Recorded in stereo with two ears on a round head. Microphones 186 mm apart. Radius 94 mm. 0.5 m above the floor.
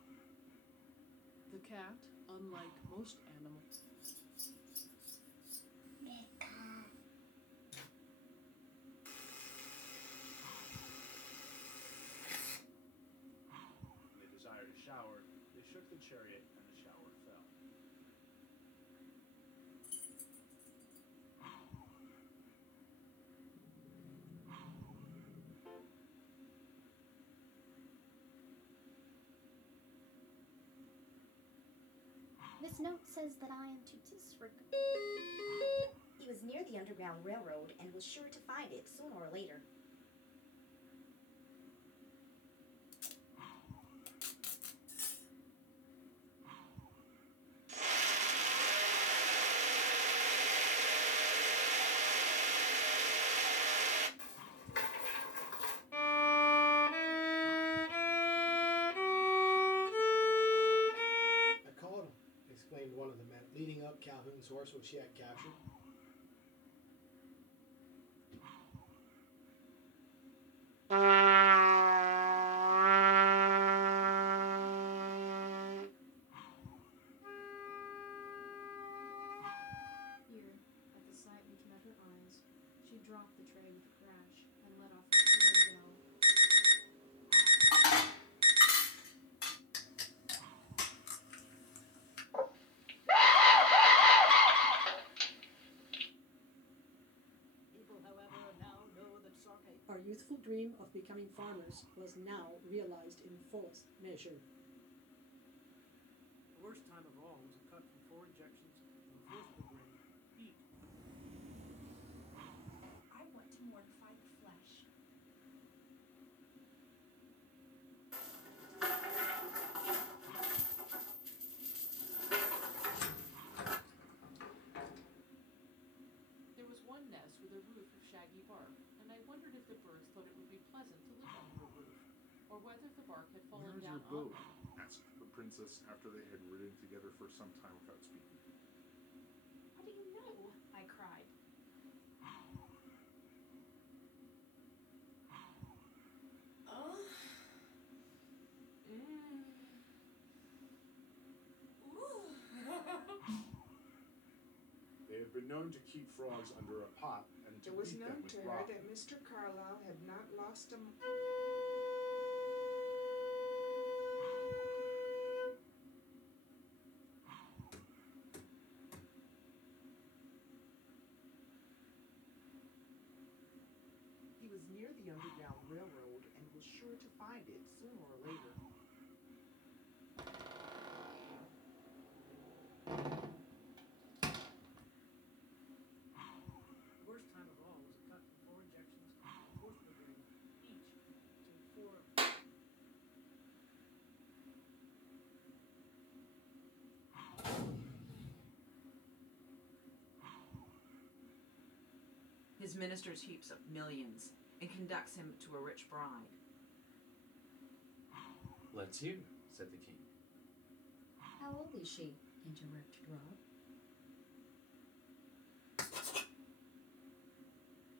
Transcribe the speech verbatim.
The cat, unlike most animals, when they desired a shower, they shook the chariot and the shower fell. This note says that I am to disregard. He was near the Underground Railroad and was sure to find it sooner or later. Exclaimed one of the men, leading up Calhoun's horse, which he had captured. Here, at the sight which met her eyes, she dropped the tray with a crash and let off a shrill yell. Our youthful dream of becoming farmers was now realized in fullest measure. The worst time of all was a cut from four injections of the forcible grain, heat. I want to mortify the flesh. There was one nest with a roof of shaggy bark, and I wondered if the birds thought it would be pleasant to live on her roof, or whether the bark had fallen Where's down your boat? on them. Asked the princess after they had ridden together for some time without speaking. How do you know? I cried. Oh. Mm. They had been known to keep frogs under a pot and to eat them with rock. It was known to her that Mister Carlyle had not lost a... He was near the Underground Railroad and was sure to find it sooner or later. Time of all was a cut from four injections of forcible grain, each to four. His ministers heaps up millions and conducts him to a rich bride. Let's hear, said the king. How old is she? Interrupted Rob.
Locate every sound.
1.5 s a woman speaking: 5° left (ahead or behind), 0.8 m
3.7 s scissors: 15° left (ahead or behind), 1.8 m
5.8 s a child speaking: 45° right (ahead or behind), 0.8 m
7.7 s a zipper: 50° left (ahead or behind), 1.5 m
9.1 s a buzzer: 10° left (ahead or behind), 0.9 m
14.1 s a man speaking: 20° left (ahead or behind), 1.3 m
19.8 s keys jangling: 40° left (ahead or behind), 2.0 m
23.5 s breathing: 10° right (ahead or behind), 1.5 m
25.6 s a piano: centre (ahead or behind), 0.6 m
32.6 s a woman speaking: 20° right (ahead or behind), 0.7 m
34.7 s a doorbell: 30° left (ahead or behind), 2.5 m
36.2 s a woman speaking: 25° left (ahead or behind), 2 m
42.9 s tape being pulled: 70° left (ahead or behind), 1.0 m
44.9 s cutlery clinking: 10° left (ahead or behind), 0.5 m
47.7 s a scream: 35° right (ahead or behind), 0.8 m
54.2 s a rattle: 55° left (ahead or behind), 1.6 m
55.9 s a violin: 10° left (ahead or behind), 0.6 m
61.6 s a man speaking: 15° left (ahead or behind), 3.5 m
68.3 s a whoosh: 50° left (ahead or behind), 2.5 m
70.9 s a trumpet: 35° right (ahead or behind), 0.5 m
77.2 s a flute: 40° left (ahead or behind), 3.5 m
80.3 s a woman speaking: 50° left (ahead or behind), 3 m
85.1 s an alarm: 30° right (ahead or behind), 1.0 m
87.7 s dishes clattering: 50° left (ahead or behind), 2.5 m
89.7 s a pop: 50° left (ahead or behind), 1.3 m
92.3 s a scream: 5° left (ahead or behind), 1.5 m
97.7 s a man speaking: centre (ahead or behind), 1.0 m
99.9 s a woman speaking: 30° right (ahead or behind), 0.9 m
106.5 s a man speaking: 10° right (ahead or behind), 0.9 m
110.7 s footsteps: 10° right (ahead or behind), 0.6 m; by 113.0 s 30° right (ahead or behind), 1.4 m
113.1 s a woman speaking: 45° left (ahead or behind), 3.5 m
118.1 s a rattle: centre (ahead or behind), 1.8 m
122.8 s a cupboard door: 55° left (ahead or behind), 0.8 m
126.6 s a woman speaking: 20° right (ahead or behind), 1.2 m
133.5 s a man speaking: 10° right (ahead or behind), 0.7 m
139.8 s a woman speaking: 40° left (ahead or behind), 3 m
146.7 s laughter: 50° left (ahead or behind), 3.5 m
153.3 s a snare drum: 20° left (ahead or behind), 3.5 m
155.1 s a man speaking: 15° left (ahead or behind), 1.7 m
157.7 s a woman speaking: 45° left (ahead or behind), 1.7 m
161.0 s a flute: 60° left (ahead or behind), 1.3 m
167.7 s knocking: 25° left (ahead or behind), 3 m
174.4 s a woman speaking: 10° left (ahead or behind), 2.0 m
180.2 s a door slam: 20° right (ahead or behind), 0.5 m
187.0 s a man speaking: 45° left (ahead or behind), 2.5 m
192.2 s a clap: 25° right (ahead or behind), 0.6 m
197.3 s a gunshot: 25° left (ahead or behind), 3.5 m
202.6 s a woman speaking: 15° left (ahead or behind), 3 m
208.7 s a man speaking: 15° right (ahead or behind), 1.3 m
211.4 s a woman speaking: 25° left (ahead or behind), 2.0 m
215.8 s writing: 35° left (ahead or behind), 3.5 m